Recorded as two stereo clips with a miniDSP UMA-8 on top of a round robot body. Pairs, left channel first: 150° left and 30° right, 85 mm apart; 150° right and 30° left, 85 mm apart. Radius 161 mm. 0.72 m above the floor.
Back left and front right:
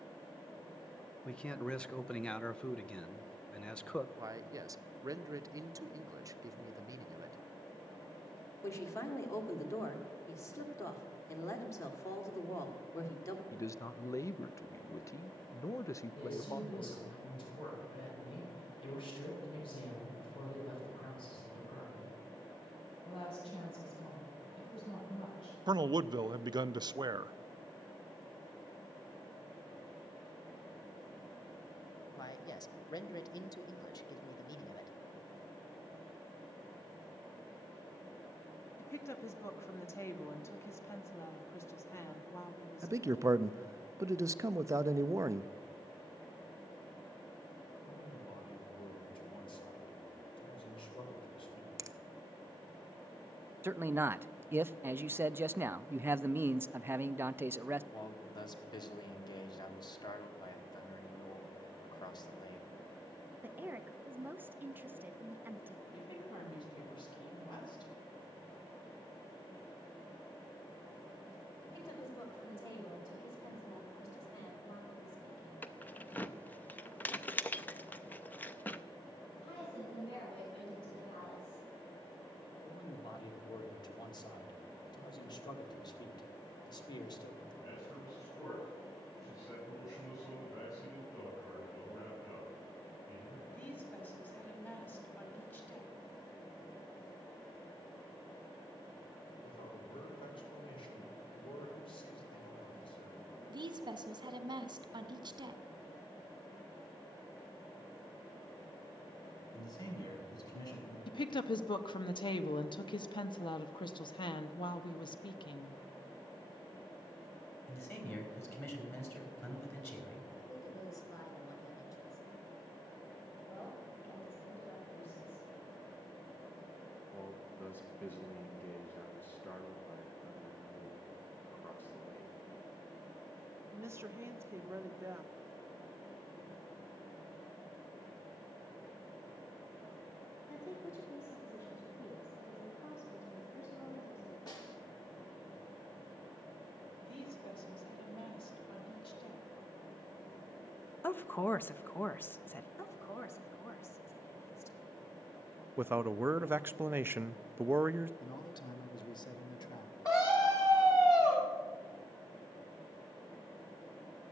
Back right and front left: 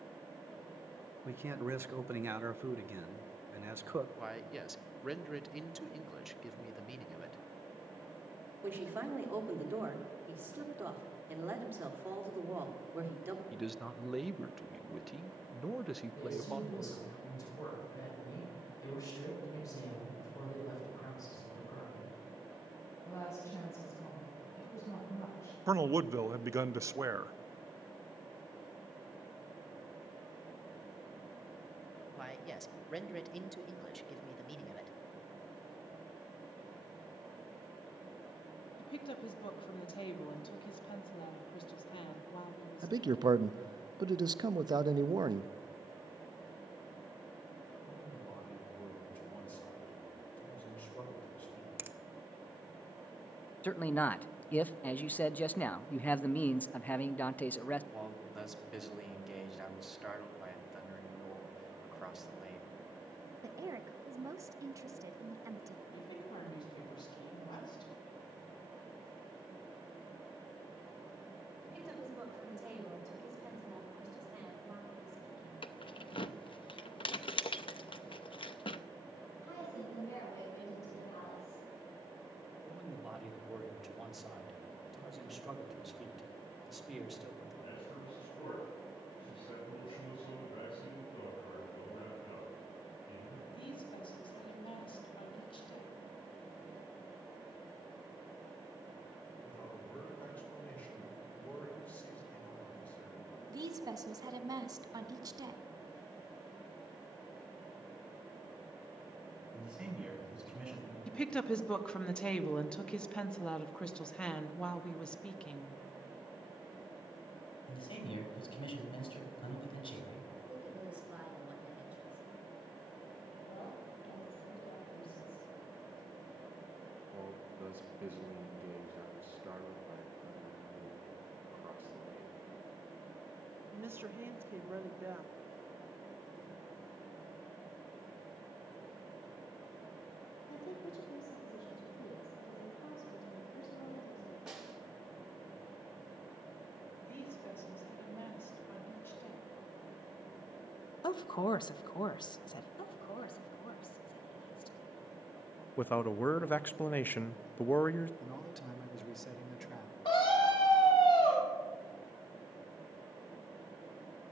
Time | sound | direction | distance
1.2 | a man speaking | 75° left | 0.8 m
4.2 | a man speaking | 55° right | 0.8 m
8.6 | a woman speaking | 95° left | 2 m
13.5 | a man speaking | 120° left | 0.6 m
16.2 | a man speaking | 165° left | 5 m
23.1 | a woman speaking | 150° left | 6.5 m
25.7 | a man speaking | 15° right | 0.6 m
32.2 | a man speaking | 125° left | 1.2 m
38.8 | a woman speaking | 155° right | 1.5 m
42.8 | a man speaking | 15° left | 0.7 m
47.8 | a man speaking | 140° left | 4 m
51.8 | a finger snap | 20° right | 0.8 m
53.6 | a man speaking | 85° right | 0.5 m
57.9 | a man speaking | 115° left | 1.7 m
63.4 | a woman speaking | 20° left | 0.8 m
65.9 | a woman speaking | straight behind | 3.5 m
71.6 | a woman speaking | 110° left | 4.5 m
75.6 | keys jangling | 140° right | 0.7 m
79.4 | a woman speaking | 155° left | 8.5 m
82.6 | a man speaking | 120° left | 2 m
87.6 | a man speaking | 160° right | 8 m
93.5 | a woman speaking | 140° right | 3 m
99.4 | a man speaking | 140° left | 4.5 m
103.5 | a woman speaking | 10° right | 1.5 m
109.5 | a man speaking | 115° left | 6.5 m
111.1 | a woman speaking | 130° left | 1.0 m
117.7 | a man speaking | 150° right | 4 m
120.4 | a woman speaking | 105° left | 4.5 m
123.4 | a woman speaking | 145° right | 3 m
127.1 | a man speaking | 90° left | 1.3 m
133.7 | a woman speaking | 5° right | 1.1 m
140.5 | a woman speaking | 155° right | 2 m
144.5 | a snare drum | 110° left | 3 m
147.0 | a woman speaking | 145° left | 4 m
151.0 | a woman speaking | 150° right | 0.7 m
152.8 | a woman speaking | 155° right | 1.5 m
155.8 | a man speaking | 85° right | 0.5 m
158.2 | a man speaking | 125° left | 1.3 m
160.1 | a scream | 160° right | 3 m